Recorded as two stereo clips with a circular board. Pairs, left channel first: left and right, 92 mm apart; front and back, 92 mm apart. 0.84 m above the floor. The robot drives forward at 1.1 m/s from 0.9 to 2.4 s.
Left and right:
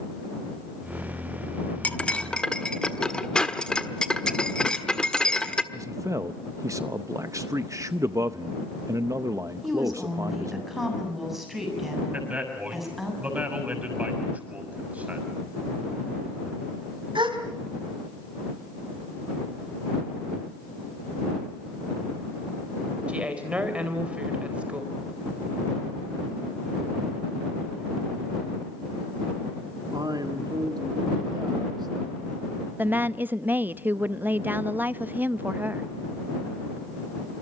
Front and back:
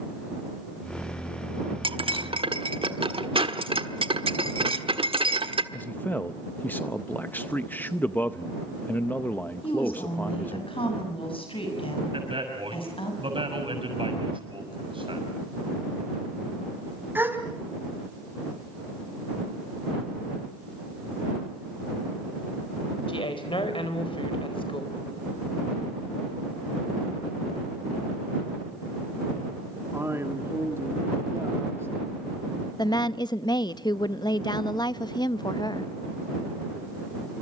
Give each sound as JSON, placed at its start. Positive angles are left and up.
{"t": 1.8, "sound": "cutlery clinking", "azimuth_deg": 165, "distance_m": 0.8}
{"t": 5.7, "sound": "a man speaking", "azimuth_deg": -60, "distance_m": 0.6}
{"t": 9.6, "sound": "a woman speaking", "azimuth_deg": 0, "distance_m": 7.5}
{"t": 12.1, "sound": "a man speaking", "azimuth_deg": -165, "distance_m": 6.0}
{"t": 17.1, "sound": "a gasp", "azimuth_deg": -115, "distance_m": 3.0}
{"t": 23.1, "sound": "a woman speaking", "azimuth_deg": -15, "distance_m": 4.5}
{"t": 29.9, "sound": "a man speaking", "azimuth_deg": -120, "distance_m": 2.0}
{"t": 32.8, "sound": "a woman speaking", "azimuth_deg": -25, "distance_m": 0.5}